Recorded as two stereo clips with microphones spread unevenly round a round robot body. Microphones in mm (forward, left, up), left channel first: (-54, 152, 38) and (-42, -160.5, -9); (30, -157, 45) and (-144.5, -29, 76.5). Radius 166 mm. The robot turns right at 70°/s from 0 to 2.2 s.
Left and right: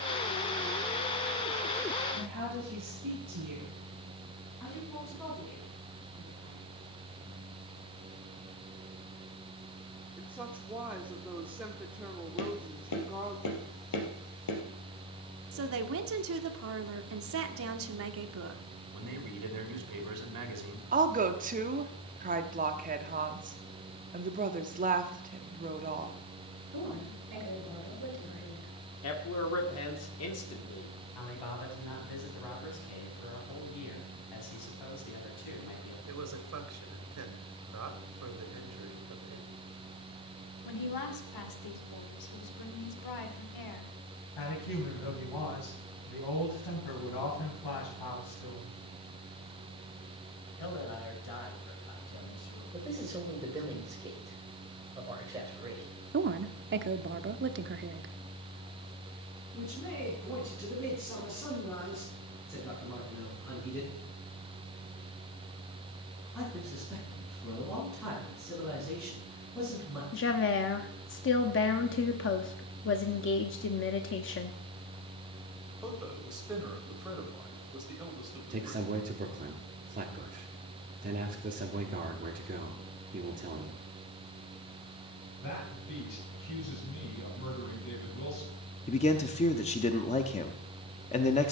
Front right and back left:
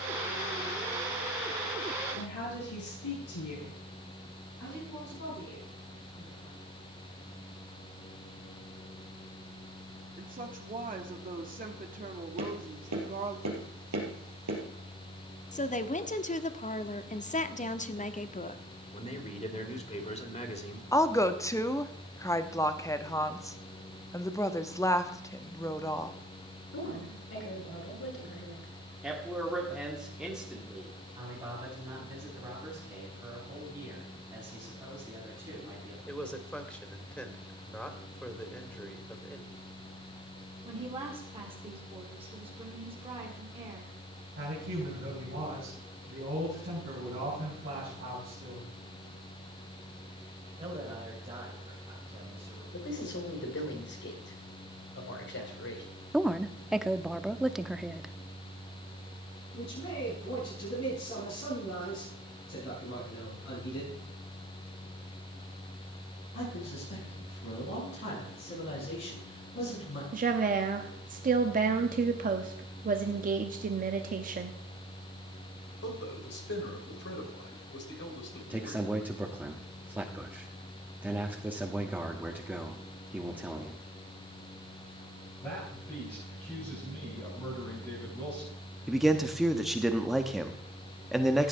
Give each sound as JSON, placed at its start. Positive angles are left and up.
{"t": 2.1, "sound": "a woman speaking", "azimuth_deg": -25, "distance_m": 9.0}
{"t": 4.6, "sound": "a woman speaking", "azimuth_deg": 10, "distance_m": 4.5}
{"t": 10.2, "sound": "a woman speaking", "azimuth_deg": -165, "distance_m": 1.3}
{"t": 12.4, "sound": "tapping", "azimuth_deg": 115, "distance_m": 3.0}
{"t": 15.5, "sound": "a woman speaking", "azimuth_deg": -70, "distance_m": 1.1}
{"t": 18.9, "sound": "a man speaking", "azimuth_deg": -90, "distance_m": 2.5}
{"t": 20.9, "sound": "a woman speaking", "azimuth_deg": -85, "distance_m": 1.1}
{"t": 26.7, "sound": "a woman speaking", "azimuth_deg": -45, "distance_m": 9.5}
{"t": 29.0, "sound": "a man speaking", "azimuth_deg": 50, "distance_m": 1.9}
{"t": 31.1, "sound": "a man speaking", "azimuth_deg": 70, "distance_m": 5.0}
{"t": 36.1, "sound": "a man speaking", "azimuth_deg": -120, "distance_m": 2.0}
{"t": 40.6, "sound": "a woman speaking", "azimuth_deg": 75, "distance_m": 2.0}
{"t": 44.4, "sound": "a man speaking", "azimuth_deg": 85, "distance_m": 5.0}
{"t": 50.6, "sound": "a man speaking", "azimuth_deg": 75, "distance_m": 3.5}
{"t": 52.7, "sound": "a man speaking", "azimuth_deg": -10, "distance_m": 3.0}
{"t": 56.1, "sound": "a woman speaking", "azimuth_deg": -120, "distance_m": 0.9}
{"t": 59.5, "sound": "a man speaking", "azimuth_deg": 10, "distance_m": 7.0}
{"t": 66.3, "sound": "a man speaking", "azimuth_deg": 0, "distance_m": 7.0}
{"t": 70.1, "sound": "a woman speaking", "azimuth_deg": 120, "distance_m": 0.9}
{"t": 75.8, "sound": "a man speaking", "azimuth_deg": -5, "distance_m": 2.5}
{"t": 78.5, "sound": "a man speaking", "azimuth_deg": -130, "distance_m": 1.3}
{"t": 85.4, "sound": "a man speaking", "azimuth_deg": 35, "distance_m": 6.5}
{"t": 88.9, "sound": "a man speaking", "azimuth_deg": 35, "distance_m": 0.8}